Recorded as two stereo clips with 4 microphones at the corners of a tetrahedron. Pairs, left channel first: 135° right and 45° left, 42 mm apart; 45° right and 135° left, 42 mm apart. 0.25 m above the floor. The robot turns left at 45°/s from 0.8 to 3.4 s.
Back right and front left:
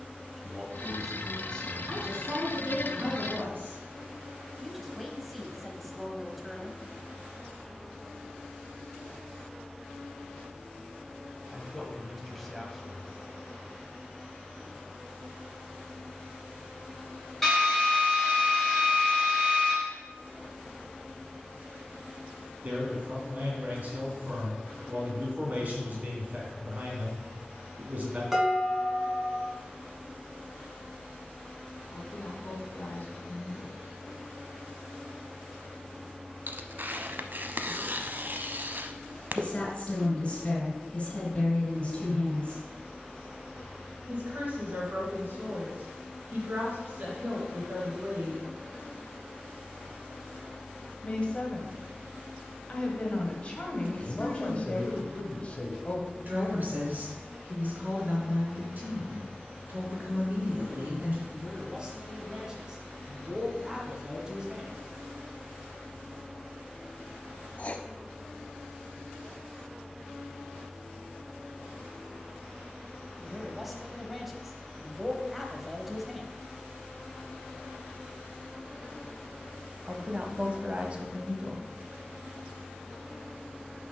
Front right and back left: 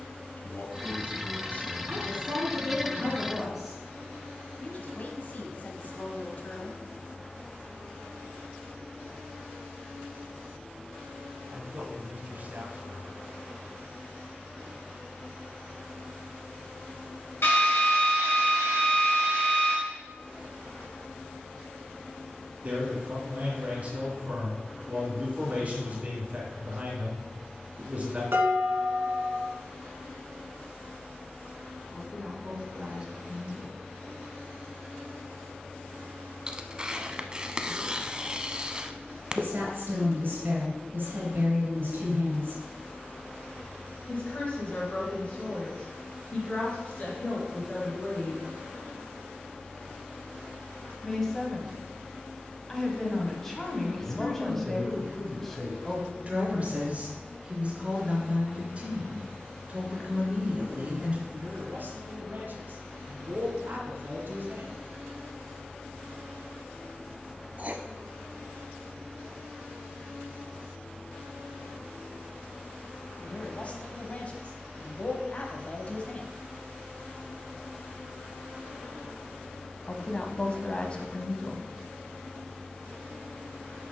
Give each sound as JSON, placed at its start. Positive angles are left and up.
{"t": 0.4, "sound": "a man speaking", "azimuth_deg": -40, "distance_m": 1.6}
{"t": 1.9, "sound": "a woman speaking", "azimuth_deg": 125, "distance_m": 3.0}
{"t": 4.6, "sound": "a woman speaking", "azimuth_deg": -50, "distance_m": 1.2}
{"t": 11.5, "sound": "a man speaking", "azimuth_deg": 135, "distance_m": 1.4}
{"t": 17.4, "sound": "a drill", "azimuth_deg": -55, "distance_m": 3.5}
{"t": 22.6, "sound": "a man speaking", "azimuth_deg": 90, "distance_m": 3.0}
{"t": 28.3, "sound": "dishes clattering", "azimuth_deg": 130, "distance_m": 1.8}
{"t": 31.9, "sound": "a woman speaking", "azimuth_deg": -165, "distance_m": 2.0}
{"t": 36.5, "sound": "tearing paper", "azimuth_deg": 70, "distance_m": 0.5}
{"t": 39.4, "sound": "a woman speaking", "azimuth_deg": 160, "distance_m": 3.0}
{"t": 44.1, "sound": "a woman speaking", "azimuth_deg": 10, "distance_m": 3.5}
{"t": 51.0, "sound": "a woman speaking", "azimuth_deg": -120, "distance_m": 1.6}
{"t": 53.9, "sound": "a man speaking", "azimuth_deg": -125, "distance_m": 1.3}
{"t": 56.2, "sound": "a woman speaking", "azimuth_deg": 80, "distance_m": 3.5}
{"t": 61.3, "sound": "a man speaking", "azimuth_deg": 115, "distance_m": 1.9}
{"t": 67.6, "sound": "writing", "azimuth_deg": 175, "distance_m": 0.6}
{"t": 73.2, "sound": "a man speaking", "azimuth_deg": -45, "distance_m": 1.1}
{"t": 79.9, "sound": "a woman speaking", "azimuth_deg": 0, "distance_m": 1.1}